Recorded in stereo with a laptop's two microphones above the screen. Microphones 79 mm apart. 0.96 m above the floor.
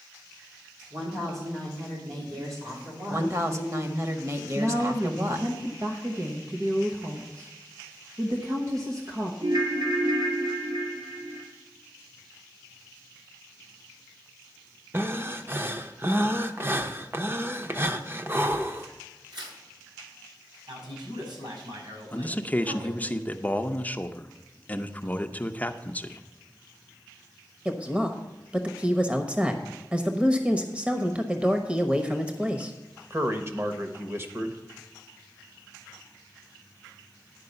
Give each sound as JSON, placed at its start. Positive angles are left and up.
{"t": 0.9, "sound": "a woman speaking", "side_deg": -60, "distance_m": 3.0}
{"t": 3.1, "sound": "a woman speaking", "side_deg": -40, "distance_m": 1.3}
{"t": 4.5, "sound": "a woman speaking", "side_deg": -45, "distance_m": 0.9}
{"t": 9.4, "sound": "a ringtone", "side_deg": -70, "distance_m": 1.7}
{"t": 14.9, "sound": "breathing", "side_deg": -30, "distance_m": 0.6}
{"t": 19.3, "sound": "tearing paper", "side_deg": -65, "distance_m": 4.5}
{"t": 20.7, "sound": "a man speaking", "side_deg": -70, "distance_m": 6.0}
{"t": 22.1, "sound": "a man speaking", "side_deg": 20, "distance_m": 0.6}
{"t": 27.6, "sound": "a woman speaking", "side_deg": -15, "distance_m": 1.0}
{"t": 33.1, "sound": "a man speaking", "side_deg": -30, "distance_m": 1.2}